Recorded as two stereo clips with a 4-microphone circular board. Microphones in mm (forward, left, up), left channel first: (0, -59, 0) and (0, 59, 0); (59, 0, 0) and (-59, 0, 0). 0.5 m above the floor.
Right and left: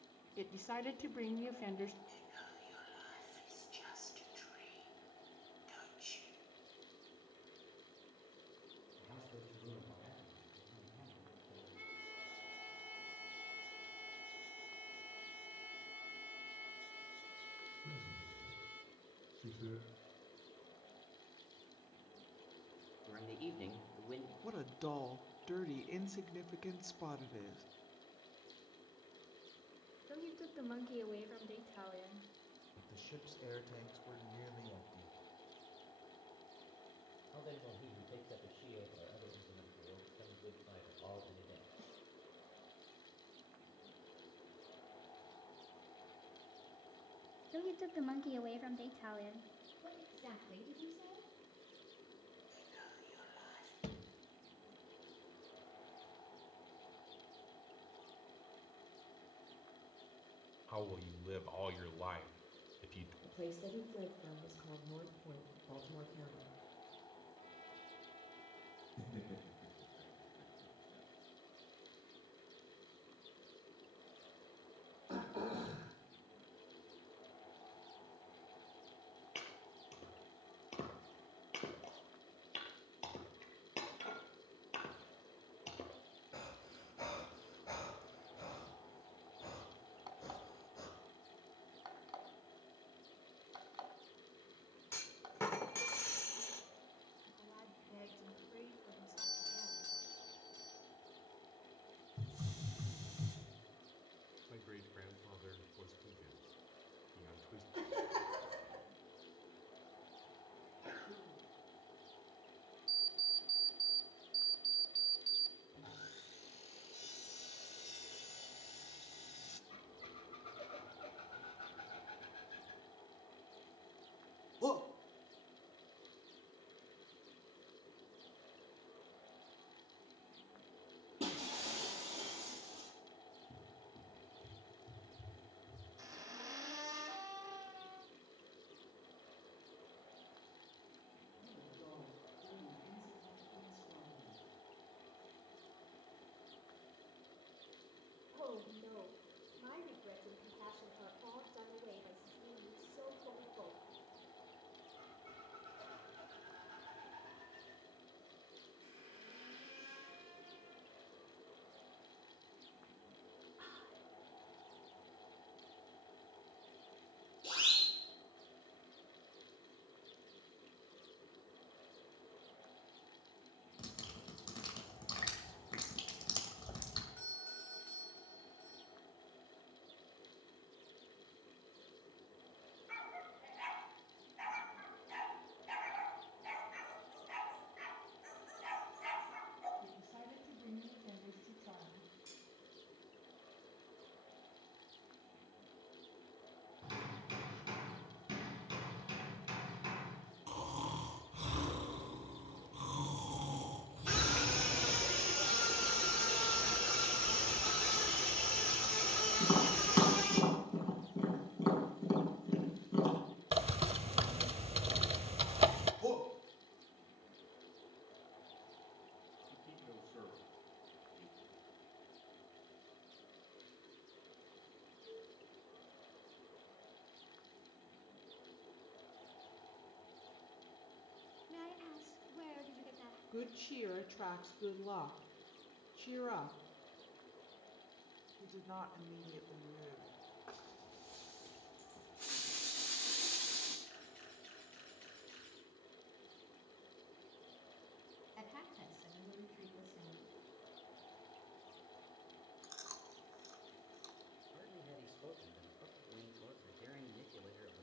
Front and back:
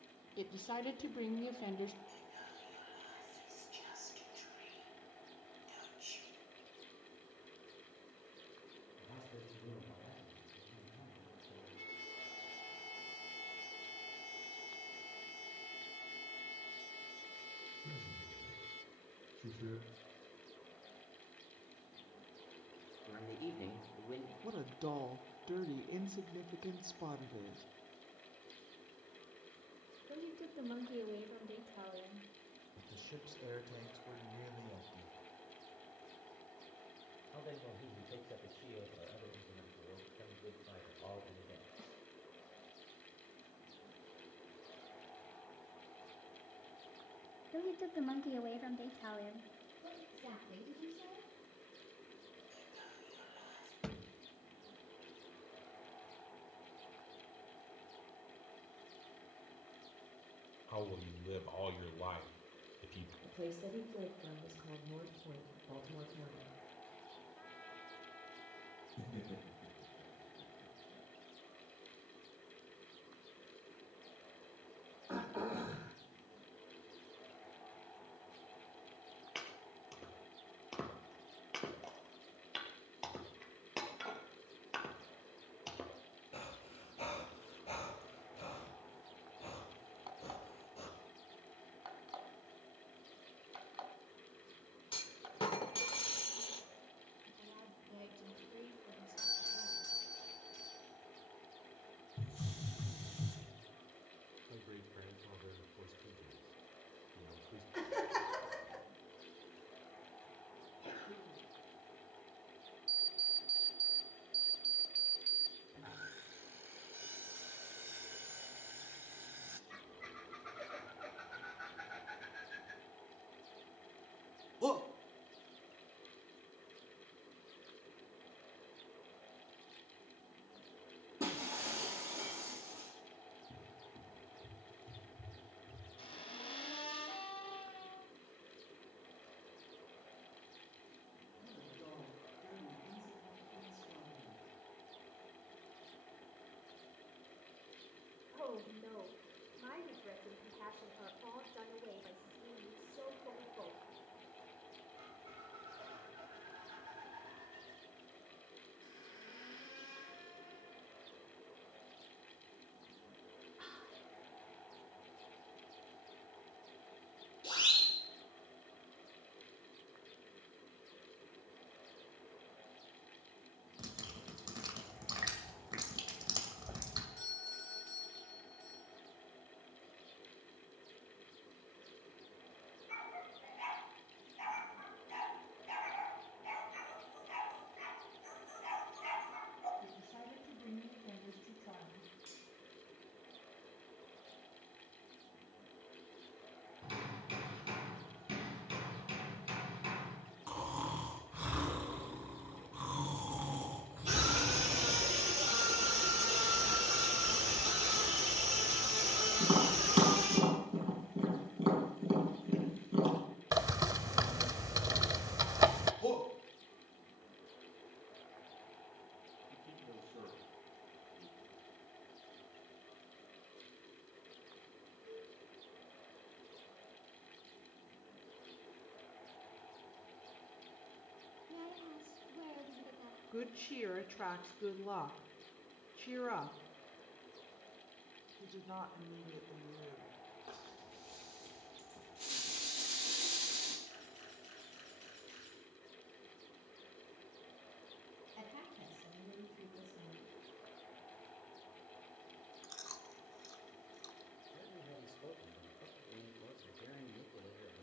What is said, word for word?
It decided to bring the offenders其实 During the evening, the wind... What a dull, dirty, insignificant spot it is. Then we took the monkey away from the Italian. But the ship's air tanks were nearly empty. How then will he who takes up a shield or other implement of war become a good fighter all in a day? So you took the monkey away from the Italian. What exactly did you say? How will you live all your life if you... The place that he fled from was called North Point, Baltimore County. My great-grandfather was convinced. He asked his... Whoa! Oh no, my regrets and compassion are all done away by seeing you so full of folk. Decided to bring the offenders to trial. Good cheer attracts good luck. Cheer up. He did not immediately move. At half past seven, we retrieved the summons. Hardly had he spoken when Crooked Wing Orc, the Daring Manipulator of the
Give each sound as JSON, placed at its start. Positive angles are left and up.
{"t": 0.4, "sound": "a woman speaking", "azimuth_deg": -25, "distance_m": 0.9}
{"t": 2.1, "sound": "whispering", "azimuth_deg": -175, "distance_m": 3.0}
{"t": 9.0, "sound": "a man speaking", "azimuth_deg": -5, "distance_m": 9.5}
{"t": 11.8, "sound": "a trumpet", "azimuth_deg": 165, "distance_m": 1.4}
{"t": 17.8, "sound": "a man speaking", "azimuth_deg": 140, "distance_m": 5.5}
{"t": 23.1, "sound": "a man speaking", "azimuth_deg": -20, "distance_m": 1.4}
{"t": 24.4, "sound": "a woman speaking", "azimuth_deg": 180, "distance_m": 0.8}
{"t": 30.1, "sound": "a woman speaking", "azimuth_deg": -175, "distance_m": 1.4}
{"t": 32.8, "sound": "a man speaking", "azimuth_deg": -135, "distance_m": 1.4}
{"t": 37.3, "sound": "a man speaking", "azimuth_deg": -55, "distance_m": 1.7}
{"t": 41.8, "sound": "a snare drum", "azimuth_deg": 100, "distance_m": 3.0}
{"t": 47.5, "sound": "a woman speaking", "azimuth_deg": 20, "distance_m": 1.0}
{"t": 49.8, "sound": "a woman speaking", "azimuth_deg": -175, "distance_m": 9.0}
{"t": 52.5, "sound": "whispering", "azimuth_deg": -155, "distance_m": 3.0}
{"t": 53.8, "sound": "a thud", "azimuth_deg": -85, "distance_m": 0.9}
{"t": 60.7, "sound": "a man speaking", "azimuth_deg": -5, "distance_m": 1.4}
{"t": 63.2, "sound": "a woman speaking", "azimuth_deg": -145, "distance_m": 1.7}
{"t": 67.4, "sound": "a trumpet", "azimuth_deg": 80, "distance_m": 1.5}
{"t": 69.0, "sound": "laughter", "azimuth_deg": -35, "distance_m": 5.5}
{"t": 75.1, "sound": "throat clearing", "azimuth_deg": 120, "distance_m": 5.5}
{"t": 79.3, "sound": "chopping", "azimuth_deg": -90, "distance_m": 2.5}
{"t": 86.3, "sound": "breathing", "azimuth_deg": -30, "distance_m": 2.0}
{"t": 90.1, "sound": "an alarm clock", "azimuth_deg": 140, "distance_m": 1.7}
{"t": 94.9, "sound": "a clunk", "azimuth_deg": -25, "distance_m": 1.1}
{"t": 97.3, "sound": "a woman speaking", "azimuth_deg": -150, "distance_m": 1.9}
{"t": 99.2, "sound": "a doorbell", "azimuth_deg": 45, "distance_m": 3.0}
{"t": 102.2, "sound": "a hiss", "azimuth_deg": 35, "distance_m": 5.0}
{"t": 104.5, "sound": "a man speaking", "azimuth_deg": -175, "distance_m": 1.2}
{"t": 107.7, "sound": "laughter", "azimuth_deg": 90, "distance_m": 1.7}
{"t": 110.6, "sound": "a sneeze", "azimuth_deg": 30, "distance_m": 3.0}
{"t": 112.9, "sound": "an alarm clock", "azimuth_deg": 140, "distance_m": 0.6}
{"t": 115.7, "sound": "sawing", "azimuth_deg": -110, "distance_m": 0.6}
{"t": 119.7, "sound": "a squeak", "azimuth_deg": -85, "distance_m": 0.8}
{"t": 124.6, "sound": "a shout", "azimuth_deg": -100, "distance_m": 0.9}
{"t": 131.2, "sound": "breaking glass", "azimuth_deg": 120, "distance_m": 5.5}
{"t": 133.5, "sound": "a cupboard door", "azimuth_deg": -130, "distance_m": 5.0}
{"t": 136.0, "sound": "a squeak", "azimuth_deg": 35, "distance_m": 1.1}
{"t": 141.4, "sound": "a woman speaking", "azimuth_deg": -50, "distance_m": 6.5}
{"t": 148.3, "sound": "a woman speaking", "azimuth_deg": 110, "distance_m": 1.6}
{"t": 155.0, "sound": "a squeak", "azimuth_deg": 135, "distance_m": 5.0}
{"t": 158.8, "sound": "a squeak", "azimuth_deg": 50, "distance_m": 4.5}
{"t": 163.6, "sound": "whispering", "azimuth_deg": 115, "distance_m": 1.2}
{"t": 167.4, "sound": "a siren", "azimuth_deg": -45, "distance_m": 8.5}
{"t": 173.8, "sound": "dripping", "azimuth_deg": -130, "distance_m": 2.5}
{"t": 177.2, "sound": "a doorbell", "azimuth_deg": -20, "distance_m": 4.0}
{"t": 182.9, "sound": "a dog barking", "azimuth_deg": 5, "distance_m": 3.5}
{"t": 189.8, "sound": "a woman speaking", "azimuth_deg": 40, "distance_m": 2.5}
{"t": 192.3, "sound": "cutlery clinking", "azimuth_deg": 155, "distance_m": 6.0}
{"t": 196.8, "sound": "hammering", "azimuth_deg": 140, "distance_m": 3.5}
{"t": 200.5, "sound": "snoring", "azimuth_deg": 105, "distance_m": 4.0}
{"t": 204.1, "sound": "a scream", "azimuth_deg": -170, "distance_m": 10.0}
{"t": 209.4, "sound": "tapping", "azimuth_deg": -145, "distance_m": 5.5}
{"t": 213.5, "sound": "a bird", "azimuth_deg": 120, "distance_m": 0.6}
{"t": 216.0, "sound": "a shout", "azimuth_deg": 35, "distance_m": 3.0}
{"t": 219.5, "sound": "a man speaking", "azimuth_deg": -170, "distance_m": 8.5}
{"t": 225.1, "sound": "a cowbell", "azimuth_deg": 175, "distance_m": 5.5}
{"t": 231.5, "sound": "a woman speaking", "azimuth_deg": 180, "distance_m": 1.3}
{"t": 233.3, "sound": "a woman speaking", "azimuth_deg": -75, "distance_m": 1.0}
{"t": 238.4, "sound": "a woman speaking", "azimuth_deg": 140, "distance_m": 1.4}
{"t": 240.5, "sound": "a rattle", "azimuth_deg": -165, "distance_m": 8.0}
{"t": 243.8, "sound": "a camera shutter", "azimuth_deg": -10, "distance_m": 6.5}
{"t": 248.4, "sound": "a woman speaking", "azimuth_deg": 175, "distance_m": 4.0}
{"t": 252.6, "sound": "chewing", "azimuth_deg": 40, "distance_m": 1.1}
{"t": 254.5, "sound": "a man speaking", "azimuth_deg": 20, "distance_m": 1.4}